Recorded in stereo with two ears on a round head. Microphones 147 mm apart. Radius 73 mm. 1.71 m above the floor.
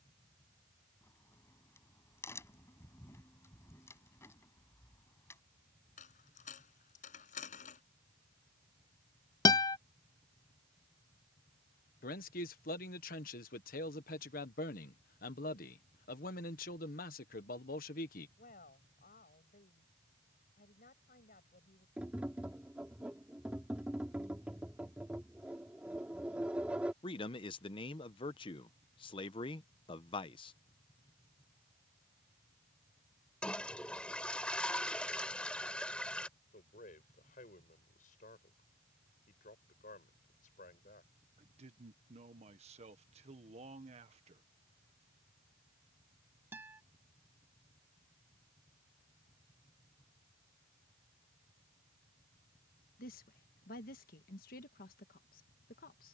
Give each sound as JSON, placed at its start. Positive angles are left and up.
{"t": 1.0, "sound": "a crack", "side_deg": 15}
{"t": 6.0, "sound": "a dropped coin", "side_deg": 50}
{"t": 9.4, "sound": "a guitar", "side_deg": 25}
{"t": 12.0, "sound": "a man speaking", "side_deg": 55}
{"t": 18.4, "sound": "a woman speaking", "side_deg": 55}
{"t": 22.0, "sound": "tapping", "side_deg": -10}
{"t": 27.0, "sound": "a man speaking", "side_deg": 30}
{"t": 33.4, "sound": "a toilet flushing", "side_deg": 5}
{"t": 36.5, "sound": "a man speaking", "side_deg": 50}
{"t": 41.4, "sound": "a man speaking", "side_deg": -40}
{"t": 46.5, "sound": "a guitar", "side_deg": -15}
{"t": 53.0, "sound": "a woman speaking", "side_deg": 60}